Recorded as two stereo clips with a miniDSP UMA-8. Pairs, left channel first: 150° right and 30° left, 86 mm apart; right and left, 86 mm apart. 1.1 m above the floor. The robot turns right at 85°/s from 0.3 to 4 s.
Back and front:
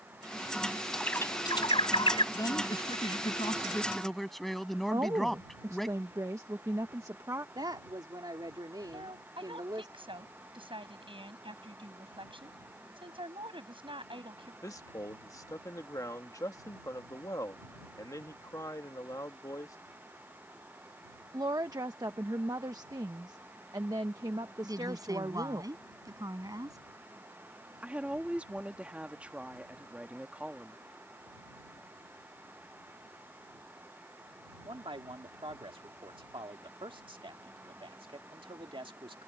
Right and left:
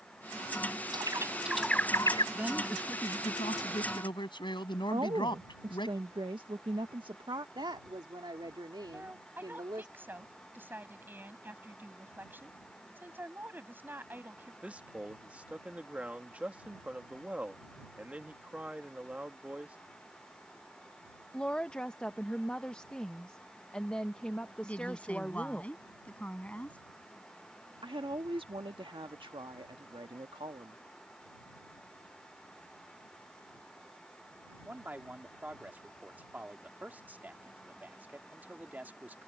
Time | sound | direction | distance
0.9 | a bird | 125° left | ?
2.4 | a man speaking | 155° left | ?
4.9 | a woman speaking | 80° left | ?
7.5 | a woman speaking | 65° left | ?
8.9 | a woman speaking | 20° left | ?
14.6 | a man speaking | 165° left | ?
21.3 | a woman speaking | 10° right | ?
24.6 | a woman speaking | 15° right | ?
27.8 | a woman speaking | 105° left | ?
34.6 | a man speaking | 20° left | ?